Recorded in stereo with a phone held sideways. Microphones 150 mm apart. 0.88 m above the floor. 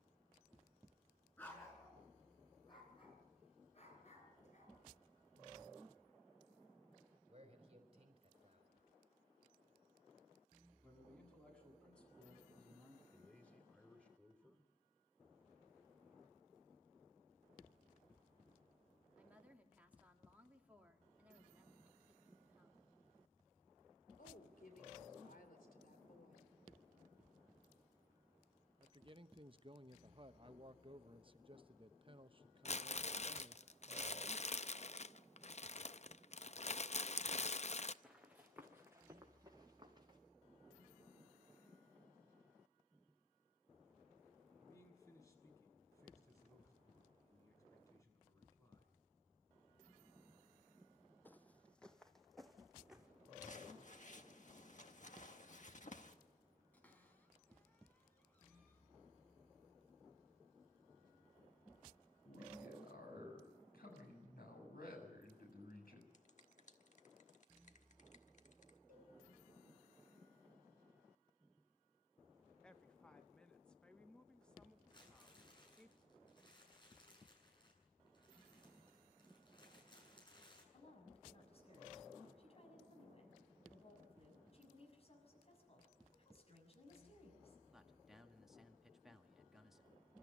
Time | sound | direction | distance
1.4 | a dog barking | 15° left (ahead or behind) | 5 m
7.3 | a man speaking | 40° right (ahead or behind) | 4.5 m
10.8 | a man speaking | 15° left (ahead or behind) | 7.5 m
13.1 | a man speaking | 5° left (ahead or behind) | 3 m
19.1 | a woman speaking | 10° right (ahead or behind) | 2.5 m
24.2 | a woman speaking | 75° left (ahead or behind) | 3.5 m
28.8 | a man speaking | 35° right (ahead or behind) | 0.8 m
32.6 | crumpling | 50° left (ahead or behind) | 0.5 m
38.0 | running footsteps | 5° right (ahead or behind) | 3 m
44.6 | a man speaking | 20° left (ahead or behind) | 7.5 m
51.2 | footsteps | 10° left (ahead or behind) | 1.3 m
53.4 | crumpling | 55° left (ahead or behind) | 1.5 m
56.7 | a cupboard door | 10° left (ahead or behind) | 4 m
62.2 | a man speaking | 85° left | 7.5 m
66.1 | a finger snap | 55° left (ahead or behind) | 1.3 m
68.9 | a cowbell | 60° left (ahead or behind) | 7 m
72.6 | a woman speaking | 5° left (ahead or behind) | 0.7 m
74.9 | crumpling | 30° left (ahead or behind) | 7.5 m
80.7 | a woman speaking | 45° left (ahead or behind) | 6.5 m
87.7 | a man speaking | centre (ahead or behind) | 1.7 m